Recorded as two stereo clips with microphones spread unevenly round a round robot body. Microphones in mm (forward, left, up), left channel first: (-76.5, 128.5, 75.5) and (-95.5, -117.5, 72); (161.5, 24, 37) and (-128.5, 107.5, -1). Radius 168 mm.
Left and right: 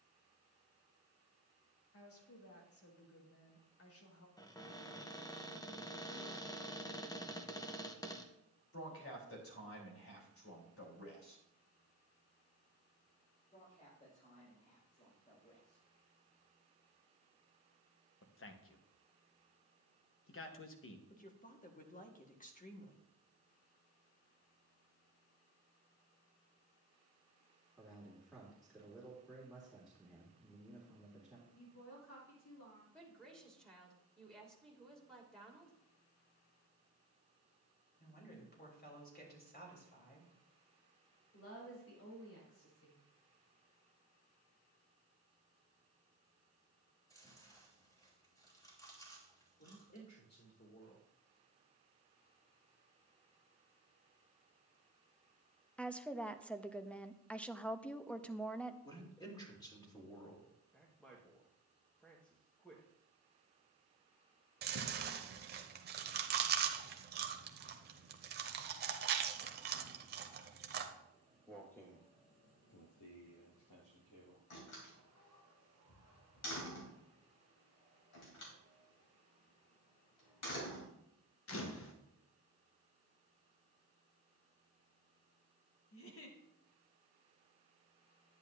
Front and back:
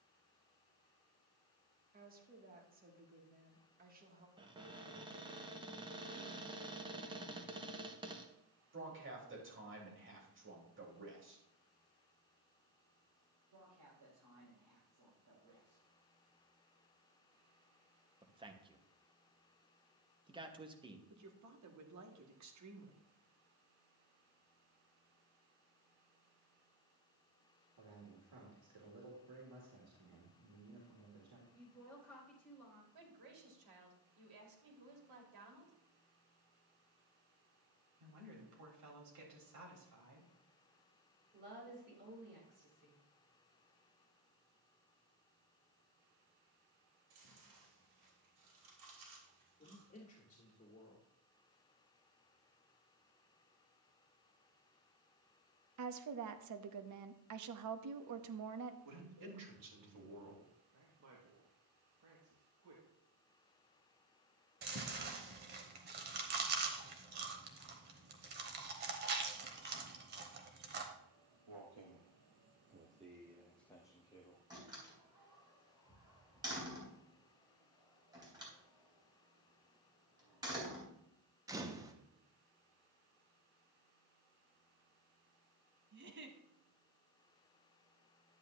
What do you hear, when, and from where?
1.9 s a woman speaking: 105° left, 2 m
4.4 s a cupboard door: 140° left, 1.0 m
8.7 s a man speaking: 115° left, 4 m
13.5 s a man speaking: 140° left, 5 m
18.2 s a man speaking: 100° left, 1.2 m
21.1 s a woman speaking: 145° left, 1.7 m
27.8 s a man speaking: 175° left, 2.5 m
31.5 s a woman speaking: 70° left, 5 m
32.9 s a woman speaking: 175° left, 3 m
38.0 s a woman speaking: 135° left, 4 m
41.3 s a woman speaking: 110° left, 5 m
47.1 s chewing: 160° left, 3.5 m
49.6 s a man speaking: 50° left, 3 m
55.8 s a woman speaking: 170° left, 0.8 m
58.8 s a man speaking: 160° left, 3 m
60.7 s a man speaking: 170° left, 1.5 m
64.6 s chewing: 135° right, 0.8 m
71.0 s footsteps: straight behind, 3 m; by 74.4 s 50° left, 3 m
74.5 s a door slam: 85° left, 4 m
81.5 s a camera shutter: 90° left, 1.3 m
85.9 s a giggle: 110° left, 1.2 m